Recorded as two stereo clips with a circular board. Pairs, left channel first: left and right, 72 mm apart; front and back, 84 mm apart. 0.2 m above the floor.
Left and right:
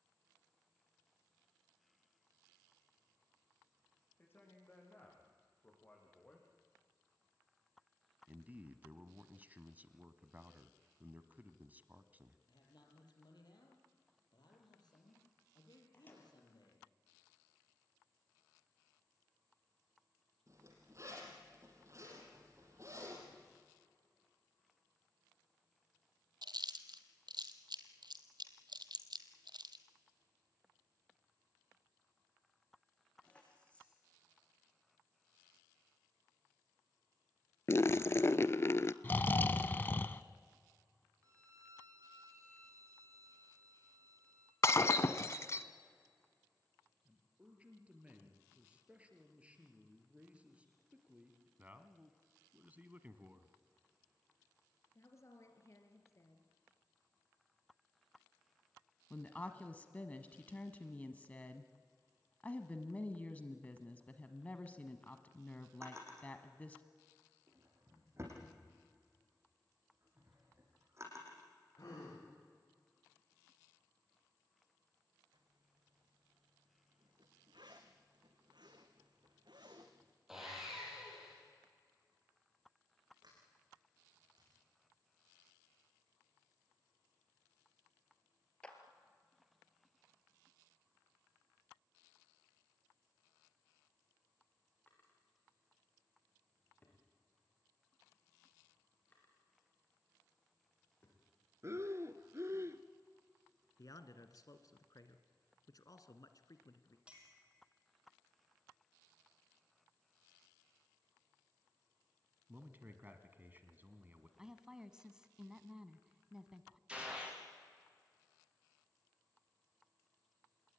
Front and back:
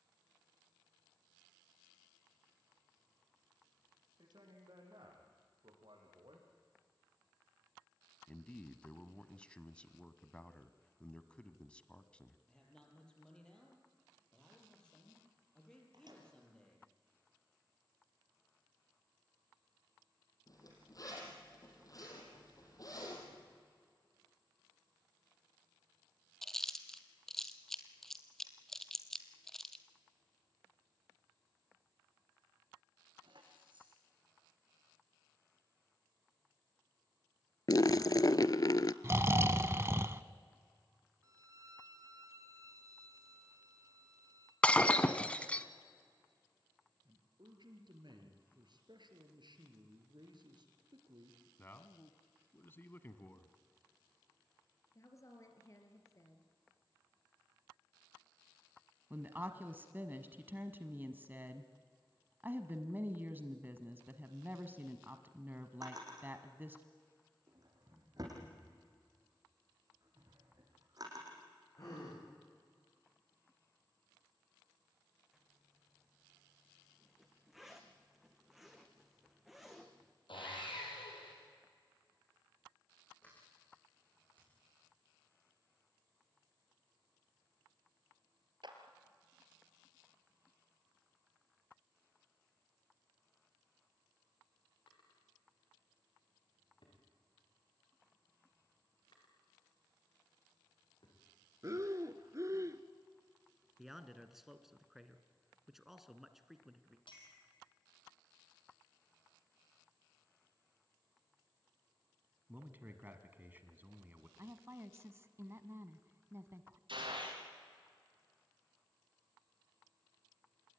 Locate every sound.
4.2 s a man speaking: 150° left, 8.5 m; by 6.5 s 160° left, 6.5 m
8.3 s a man speaking: 60° right, 1.1 m
12.5 s a man speaking: 80° left, 6 m
15.9 s a microwave: 150° left, 5 m
20.5 s a zipper: 45° right, 5.5 m
26.4 s chewing: 85° right, 1.3 m
33.2 s keys jangling: 165° left, 6.5 m
37.7 s a splash: 40° left, 0.6 m
39.0 s snoring: 140° left, 0.7 m
41.2 s a violin: 130° right, 1.8 m
44.6 s breaking glass: 70° left, 0.9 m
47.0 s a man speaking: 160° right, 3.5 m
51.6 s a man speaking: 45° right, 1.3 m
55.0 s a woman speaking: 45° left, 3 m
59.1 s a woman speaking: 140° left, 1.1 m
65.8 s a drawer: 140° right, 6 m
71.8 s a gasp: 45° left, 10 m
75.3 s a zipper: 90° right, 3 m
80.3 s sawing: 5° right, 7 m
83.2 s a sliding door: 70° right, 9.5 m
88.6 s a clap: 165° left, 2.5 m
94.9 s a drawer: 25° left, 7.5 m
101.6 s breathing: 135° right, 1.1 m
103.8 s a man speaking: 95° left, 1.7 m
107.1 s a clink: 15° right, 4.5 m
112.5 s a man speaking: 130° right, 1.7 m
114.4 s a woman speaking: 160° right, 1.1 m
116.9 s a gunshot: 165° right, 8 m